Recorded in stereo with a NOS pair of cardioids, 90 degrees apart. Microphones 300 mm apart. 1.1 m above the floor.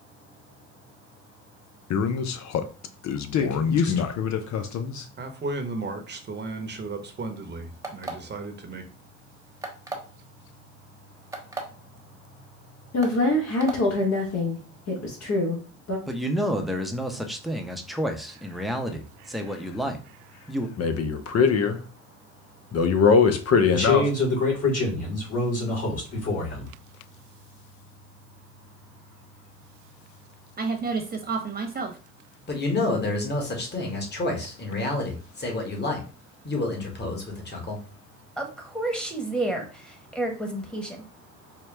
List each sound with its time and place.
1.9 s a man speaking: 65° left, 0.6 m
3.3 s a man speaking: 70° left, 0.6 m
5.2 s a man speaking: 35° right, 1.0 m
7.8 s an alarm clock: 10° right, 1.1 m
12.9 s a woman speaking: 60° left, 1.4 m
16.1 s a man speaking: straight ahead, 0.7 m
20.8 s a man speaking: 55° left, 0.8 m
23.7 s a man speaking: 55° left, 3 m
30.6 s a woman speaking: 30° right, 1.0 m
32.5 s a man speaking: 35° left, 1.6 m
38.4 s a woman speaking: 5° left, 1.2 m